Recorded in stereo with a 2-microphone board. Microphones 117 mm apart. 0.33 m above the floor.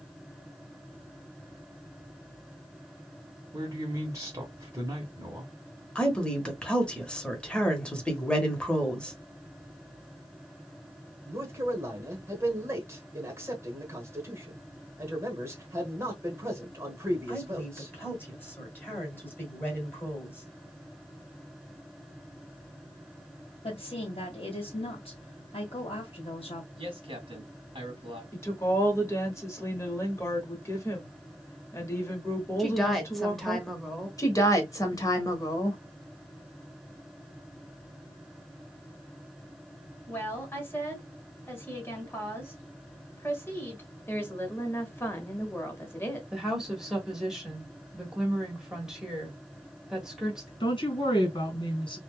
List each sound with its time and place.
3.5 s a man speaking: 30° right (ahead or behind), 1.0 m
6.0 s a woman speaking: 10° left (ahead or behind), 0.9 m
11.2 s a man speaking: 25° right (ahead or behind), 1.2 m
17.3 s a woman speaking: 15° left (ahead or behind), 1.9 m
23.6 s a woman speaking: 50° left (ahead or behind), 1.3 m
26.8 s a man speaking: 45° right (ahead or behind), 1.5 m
28.3 s a woman speaking: 25° left (ahead or behind), 1.0 m
32.6 s a woman speaking: centre (ahead or behind), 0.9 m
34.2 s a woman speaking: 30° left (ahead or behind), 1.0 m
40.1 s a woman speaking: 20° left (ahead or behind), 1.5 m
44.1 s a woman speaking: 20° left (ahead or behind), 0.9 m
46.3 s a woman speaking: 5° right (ahead or behind), 1.4 m
50.6 s a woman speaking: 45° left (ahead or behind), 1.6 m